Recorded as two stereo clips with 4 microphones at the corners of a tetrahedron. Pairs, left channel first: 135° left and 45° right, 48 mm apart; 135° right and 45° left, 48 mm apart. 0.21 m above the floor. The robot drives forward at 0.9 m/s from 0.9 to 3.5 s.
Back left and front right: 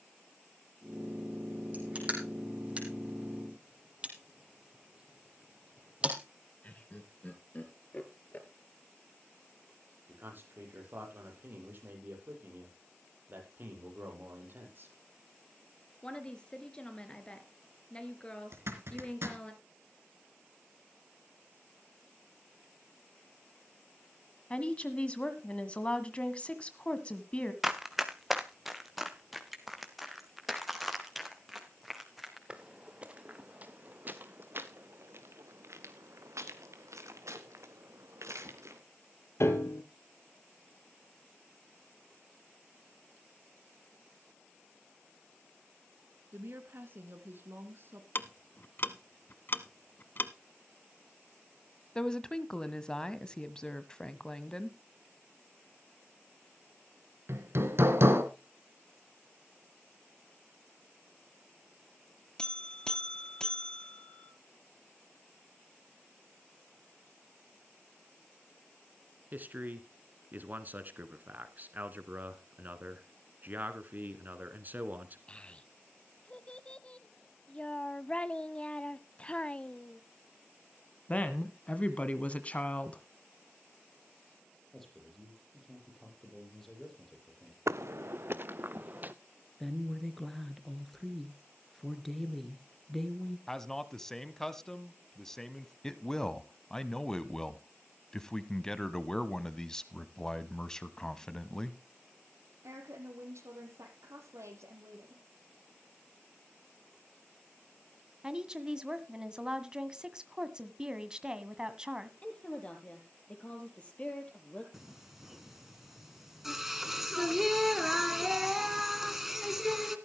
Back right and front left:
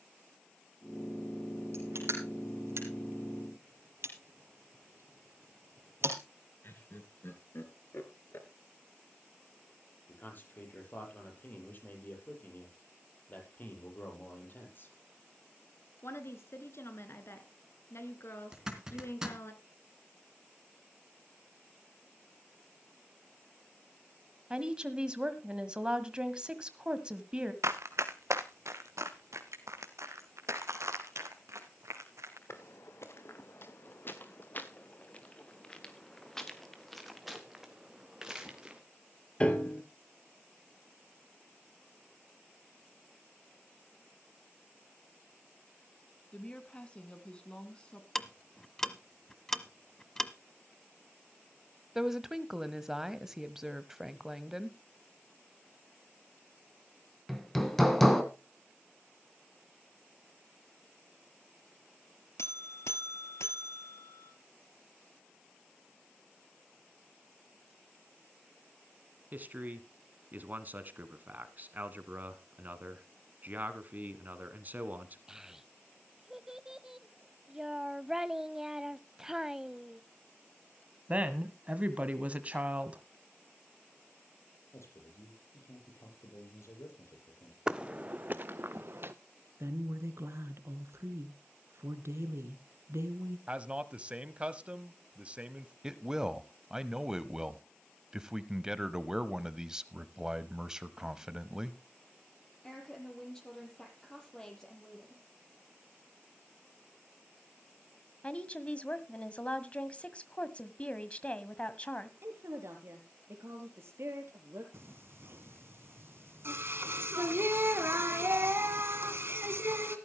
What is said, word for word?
You concentrate your thought on a pain which may be afflicting you. That pain will grow more intense. One of these city gentlemen, I bet. Now you girls, you ain't gonna let... And each of these workmen is allowed to drink six quarts of beer. The mere passing of his long sup... There was a twinkle in his eye as he observed Frank Langdon. History is one such group of facts, algebra another, geography another, and so on. You're running out of time. Then, everybody was a child. That's good. You, you can't be comfortable in these arithmetic things. Then were they glad, all three, for daily they went. Has not the same custom, the same... It will. I know it will. If we can get her to wear one of these, replied Mercer confidently. Erica and the Wing children sat cross-legged and waited. And each of these workmen is allowed to drink six quarts of beer each day without charge. In Philadelphia, they call it the spirit of work. So here I am.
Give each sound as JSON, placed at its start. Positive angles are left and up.
{"t": 1.7, "sound": "crushing", "azimuth_deg": 15, "distance_m": 5.5}
{"t": 6.6, "sound": "laughter", "azimuth_deg": -165, "distance_m": 3.0}
{"t": 10.1, "sound": "a man speaking", "azimuth_deg": -90, "distance_m": 7.0}
{"t": 16.0, "sound": "a woman speaking", "azimuth_deg": -155, "distance_m": 3.0}
{"t": 18.5, "sound": "a zipper", "azimuth_deg": -30, "distance_m": 3.5}
{"t": 24.5, "sound": "a woman speaking", "azimuth_deg": 95, "distance_m": 1.7}
{"t": 27.6, "sound": "running footsteps", "azimuth_deg": 40, "distance_m": 1.6}
{"t": 32.5, "sound": "footsteps", "azimuth_deg": -115, "distance_m": 3.0}
{"t": 39.4, "sound": "a piano", "azimuth_deg": 160, "distance_m": 2.0}
{"t": 46.3, "sound": "a woman speaking", "azimuth_deg": -70, "distance_m": 3.0}
{"t": 48.1, "sound": "ticking", "azimuth_deg": 145, "distance_m": 1.0}
{"t": 52.0, "sound": "a woman speaking", "azimuth_deg": 105, "distance_m": 1.1}
{"t": 57.3, "sound": "hammering", "azimuth_deg": -50, "distance_m": 2.0}
{"t": 62.4, "sound": "a buzzer", "azimuth_deg": -150, "distance_m": 1.6}
{"t": 69.3, "sound": "a man speaking", "azimuth_deg": 0, "distance_m": 1.9}
{"t": 75.3, "sound": "a child speaking", "azimuth_deg": 110, "distance_m": 0.6}
{"t": 81.1, "sound": "a woman speaking", "azimuth_deg": 90, "distance_m": 1.4}
{"t": 84.7, "sound": "a man speaking", "azimuth_deg": -140, "distance_m": 7.5}
{"t": 87.7, "sound": "footsteps", "azimuth_deg": -30, "distance_m": 0.6}
{"t": 89.6, "sound": "a woman speaking", "azimuth_deg": 50, "distance_m": 2.5}
{"t": 93.5, "sound": "a man speaking", "azimuth_deg": 65, "distance_m": 1.1}
{"t": 95.8, "sound": "a man speaking", "azimuth_deg": 90, "distance_m": 0.9}
{"t": 102.6, "sound": "a woman speaking", "azimuth_deg": -60, "distance_m": 6.5}
{"t": 108.2, "sound": "a woman speaking", "azimuth_deg": -100, "distance_m": 1.6}
{"t": 112.2, "sound": "a woman speaking", "azimuth_deg": 70, "distance_m": 4.5}
{"t": 114.7, "sound": "singing", "azimuth_deg": 40, "distance_m": 1.8}